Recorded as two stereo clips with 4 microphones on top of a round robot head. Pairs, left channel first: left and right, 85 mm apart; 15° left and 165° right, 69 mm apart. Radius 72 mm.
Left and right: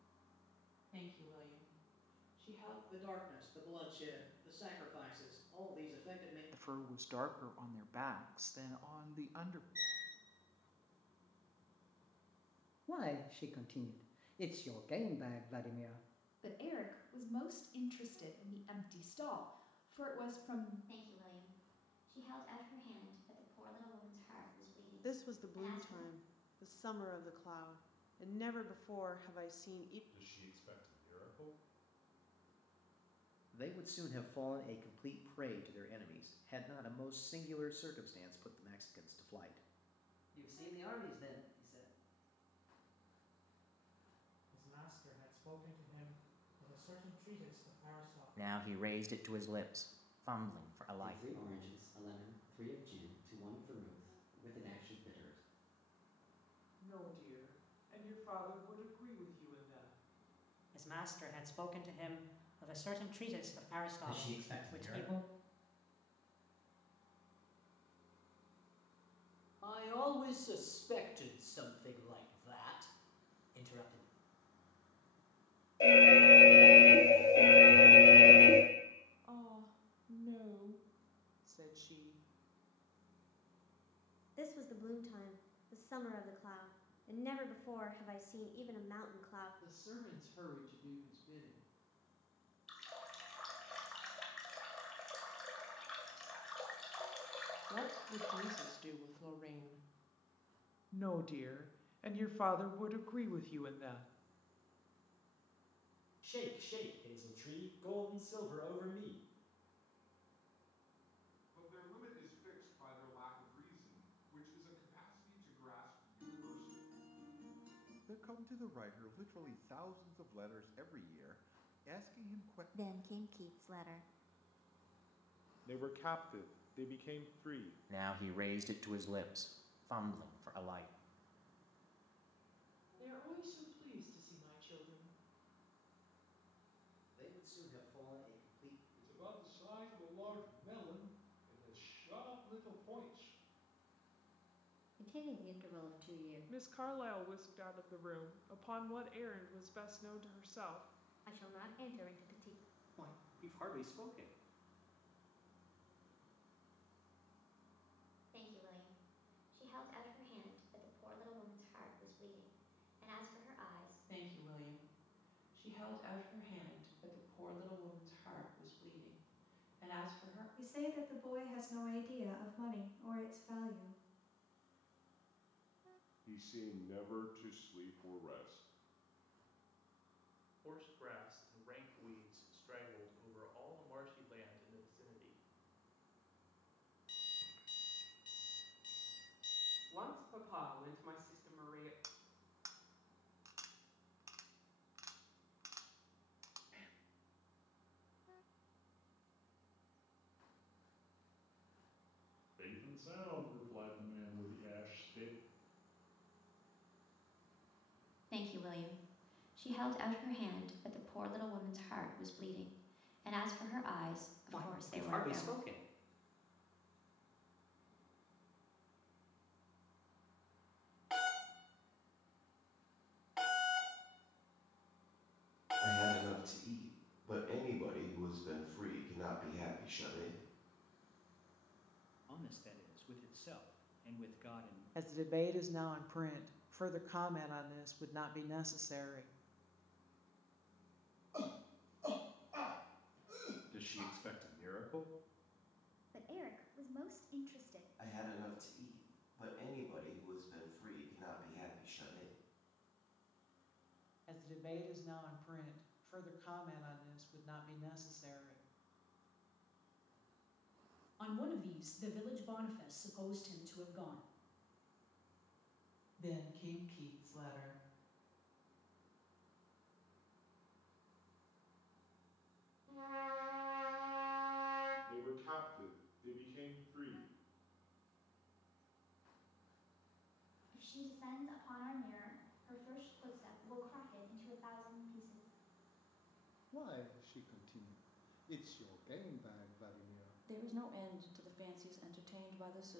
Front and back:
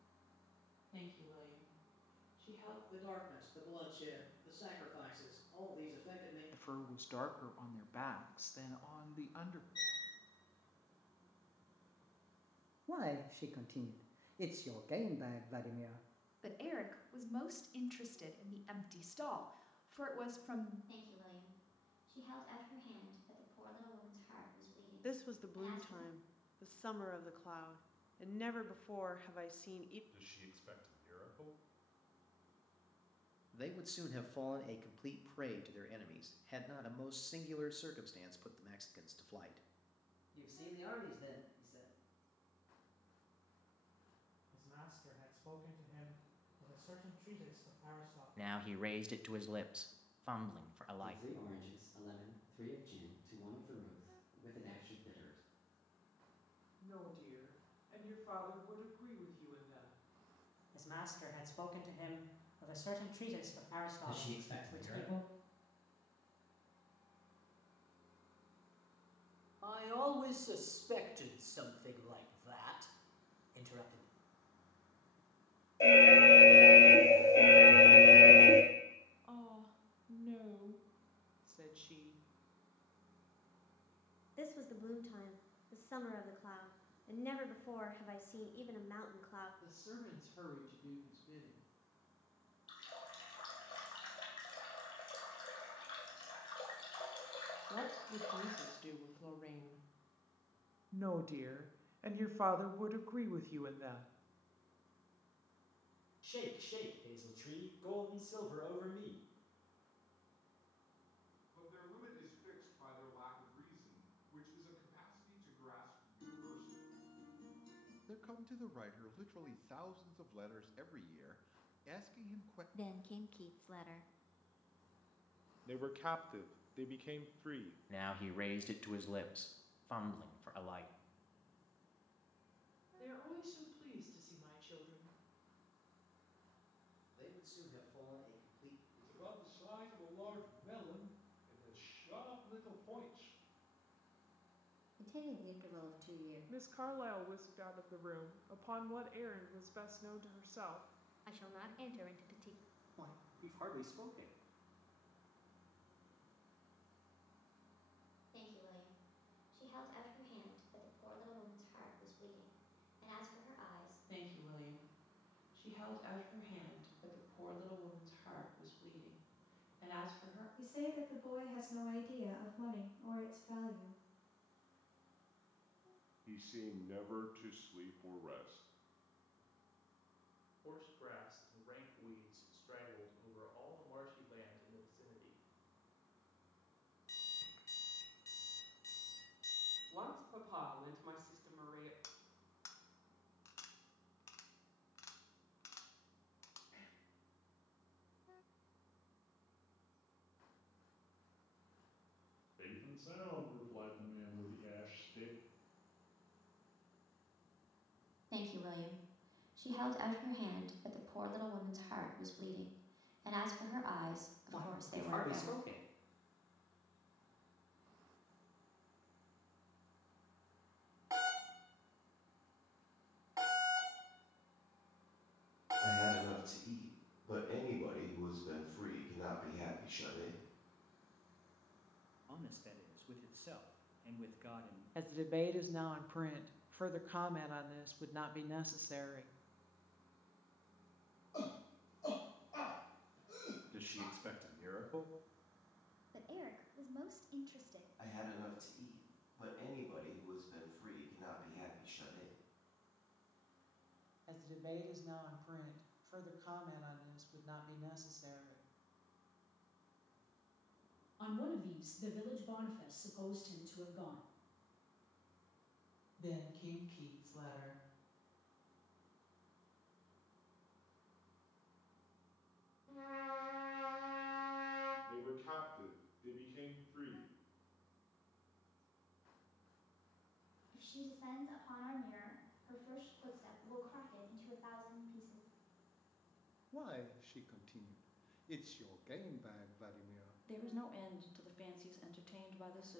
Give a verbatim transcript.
Thank you, William. She helped. The darkness, the bloodshed, the sacrifices, all of these affected me. The fur was darker on their backs than on the under. Why, she continued, it's your game bag, Vladimir. But Eric was most interested in the empty stall, for it was from... Thank you, William. She held out her hand, but the poor little woman's heart was bleeding. This was the bloom time, the summer of the cloud, and never before have I seen it. Does she expect a miracle? They would soon have fallen a complete prey to their enemies, had not a most singular circumstance put the Mexicans to flight. You've seen the armies then, he said. His master had spoken to him of a certain treatise of Aristotle. Now he raised it to his lips, fumbling for a light. Three oranges, a lemon, three of gin, to one of vermouth, with a dash of bitters. No, dear, and your father would agree with you in that. His master had spoken to him of a certain treatise of Aristotle. Does she expect a miracle? I always suspected something like that, interrupted. Ah, no, said she. This was the bloom time, the summer of the cloud, and never before have I seen even a mountain cloud. The servants hurried to do his bidding. What would Jesus do with Lorraine? No, dear, and your father would agree with you in that. Shake, shake, hazel tree, gold and silver over me. But their limit is fixed by their lack of reason, which is a capacity to grasp universal. There come to the writer literally thousands of letters every year, asking him questions. Then came Keith's letter. They were captive. They became free. Now he raised it to his lips, fumbling for a light. They are always so pleased to see my children. They would soon have fallen a complete... It's about the size of a large melon and has sharp little points. Containing the interval of two years. Miss Carlyle whisked out of the room, upon what errand was best known to herself. I shall not enter into particulars. Why, we've hardly spoken. Thank you, William. She held out her hand, but the poor little woman's heart was bleeding. And as for her eyes... Thank you, William. She held out her hand, but the poor little woman's heart was bleeding. And as for her... You say that the boy has no idea of money or its value. He seemed never to sleep or rest. Coarse grass and rank weeds straggled over all the marshy land in the vicinity. Once Papa lent my sister Maria... Safe and sound, replied the man with the ash stick. Thank you, William. She held out her hand, but the poor little woman's heart was bleeding. And as for her eyes, of Why, course they were hardly ever... spoken. I had enough to eat, but anybody who has been free cannot be happy shut in. Honest, that is, with itself and with God in... As the debate is now in print, further comment on this would not be necessary. Does she expect a miracle? But Eric was most interested. I had enough to eat, but anybody who has been free cannot be happy shut in. As the debate is now in print, further comment on this would not be necessary. On one of these, the village Boniface supposed him to have gone. Then came Keith's letter. They were captive. They became free. If she descends upon our mirror, her first footstep will crack it into a thousand pieces. Why, she continued, it's your game bag, Vladimir. There is no end to the fancies entertained by the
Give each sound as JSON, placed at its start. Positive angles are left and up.
{"t": 0.9, "sound": "a woman speaking", "azimuth_deg": -15, "distance_m": 4.5}
{"t": 2.9, "sound": "a man speaking", "azimuth_deg": -10, "distance_m": 2.5}
{"t": 6.5, "sound": "a woman speaking", "azimuth_deg": -40, "distance_m": 0.8}
{"t": 9.8, "sound": "a violin", "azimuth_deg": -30, "distance_m": 3.0}
{"t": 12.9, "sound": "a man speaking", "azimuth_deg": 165, "distance_m": 0.7}
{"t": 16.4, "sound": "a woman speaking", "azimuth_deg": 105, "distance_m": 1.3}
{"t": 20.9, "sound": "a woman speaking", "azimuth_deg": 25, "distance_m": 5.0}
{"t": 25.0, "sound": "a woman speaking", "azimuth_deg": 80, "distance_m": 0.8}
{"t": 30.1, "sound": "a man speaking", "azimuth_deg": 115, "distance_m": 2.0}
{"t": 33.5, "sound": "a man speaking", "azimuth_deg": 95, "distance_m": 0.8}
{"t": 40.3, "sound": "a man speaking", "azimuth_deg": 20, "distance_m": 4.5}
{"t": 44.5, "sound": "a man speaking", "azimuth_deg": -90, "distance_m": 2.0}
{"t": 48.4, "sound": "a man speaking", "azimuth_deg": -100, "distance_m": 0.7}
{"t": 51.0, "sound": "a man speaking", "azimuth_deg": -35, "distance_m": 2.0}
{"t": 56.8, "sound": "a woman speaking", "azimuth_deg": 25, "distance_m": 5.0}
{"t": 60.7, "sound": "a man speaking", "azimuth_deg": 5, "distance_m": 1.8}
{"t": 64.0, "sound": "a man speaking", "azimuth_deg": -15, "distance_m": 4.0}
{"t": 69.6, "sound": "a man speaking", "azimuth_deg": 145, "distance_m": 1.5}
{"t": 75.8, "sound": "an alarm", "azimuth_deg": 55, "distance_m": 1.3}
{"t": 79.2, "sound": "a woman speaking", "azimuth_deg": -100, "distance_m": 0.9}
{"t": 84.4, "sound": "a woman speaking", "azimuth_deg": 55, "distance_m": 1.0}
{"t": 89.6, "sound": "a woman speaking", "azimuth_deg": 55, "distance_m": 1.7}
{"t": 92.7, "sound": "a running tap", "azimuth_deg": 5, "distance_m": 1.9}
{"t": 97.7, "sound": "a woman speaking", "azimuth_deg": 10, "distance_m": 1.0}
{"t": 100.9, "sound": "a woman speaking", "azimuth_deg": 160, "distance_m": 0.8}
{"t": 106.2, "sound": "a man speaking", "azimuth_deg": 30, "distance_m": 3.5}
{"t": 111.5, "sound": "a man speaking", "azimuth_deg": 30, "distance_m": 5.0}
{"t": 116.2, "sound": "a guitar", "azimuth_deg": -20, "distance_m": 4.0}
{"t": 118.1, "sound": "a man speaking", "azimuth_deg": -100, "distance_m": 0.7}
{"t": 122.7, "sound": "a woman speaking", "azimuth_deg": -50, "distance_m": 0.6}
{"t": 125.7, "sound": "a man speaking", "azimuth_deg": 130, "distance_m": 0.6}
{"t": 127.9, "sound": "a man speaking", "azimuth_deg": -55, "distance_m": 0.8}
{"t": 133.0, "sound": "a woman speaking", "azimuth_deg": -75, "distance_m": 3.0}
{"t": 137.1, "sound": "a man speaking", "azimuth_deg": 30, "distance_m": 2.5}
{"t": 139.0, "sound": "a man speaking", "azimuth_deg": -55, "distance_m": 3.5}
{"t": 145.0, "sound": "a woman speaking", "azimuth_deg": -160, "distance_m": 1.6}
{"t": 146.5, "sound": "a woman speaking", "azimuth_deg": -165, "distance_m": 0.6}
{"t": 151.3, "sound": "a woman speaking", "azimuth_deg": 130, "distance_m": 1.2}
{"t": 153.0, "sound": "a man speaking", "azimuth_deg": -175, "distance_m": 1.3}
{"t": 158.3, "sound": "a woman speaking", "azimuth_deg": -20, "distance_m": 2.5}
{"t": 164.1, "sound": "a woman speaking", "azimuth_deg": 35, "distance_m": 4.5}
{"t": 170.6, "sound": "a woman speaking", "azimuth_deg": 5, "distance_m": 3.0}
{"t": 176.3, "sound": "a man speaking", "azimuth_deg": 130, "distance_m": 0.9}
{"t": 180.6, "sound": "a man speaking", "azimuth_deg": -15, "distance_m": 2.5}
{"t": 187.1, "sound": "an alarm clock", "azimuth_deg": 55, "distance_m": 1.1}
{"t": 189.9, "sound": "a woman speaking", "azimuth_deg": -150, "distance_m": 2.0}
{"t": 192.0, "sound": "cutlery clinking", "azimuth_deg": -35, "distance_m": 0.6}
{"t": 196.7, "sound": "whispering", "azimuth_deg": -20, "distance_m": 1.4}
{"t": 202.6, "sound": "a man speaking", "azimuth_deg": -35, "distance_m": 4.0}
{"t": 208.3, "sound": "a woman speaking", "azimuth_deg": 175, "distance_m": 1.7}
{"t": 214.5, "sound": "a man speaking", "azimuth_deg": 5, "distance_m": 2.5}
{"t": 221.1, "sound": "a doorbell", "azimuth_deg": -175, "distance_m": 2.0}
{"t": 225.8, "sound": "a man speaking", "azimuth_deg": -5, "distance_m": 2.5}
{"t": 232.3, "sound": "a man speaking", "azimuth_deg": 155, "distance_m": 1.2}
{"t": 234.9, "sound": "a woman speaking", "azimuth_deg": -120, "distance_m": 0.7}
{"t": 241.3, "sound": "a shout", "azimuth_deg": -30, "distance_m": 3.0}
{"t": 243.7, "sound": "a man speaking", "azimuth_deg": 155, "distance_m": 1.4}
{"t": 246.1, "sound": "a woman speaking", "azimuth_deg": -150, "distance_m": 1.0}
{"t": 248.0, "sound": "a man speaking", "azimuth_deg": 30, "distance_m": 5.5}
{"t": 254.3, "sound": "a woman speaking", "azimuth_deg": 170, "distance_m": 1.5}
{"t": 261.2, "sound": "a woman speaking", "azimuth_deg": 0, "distance_m": 3.0}
{"t": 266.2, "sound": "a woman speaking", "azimuth_deg": 25, "distance_m": 3.5}
{"t": 272.9, "sound": "a trumpet", "azimuth_deg": -65, "distance_m": 2.5}
{"t": 275.1, "sound": "a man speaking", "azimuth_deg": -50, "distance_m": 4.5}
{"t": 280.7, "sound": "a woman speaking", "azimuth_deg": 20, "distance_m": 5.0}
{"t": 286.7, "sound": "a man speaking", "azimuth_deg": 95, "distance_m": 1.0}
{"t": 290.5, "sound": "a woman speaking", "azimuth_deg": -60, "distance_m": 1.3}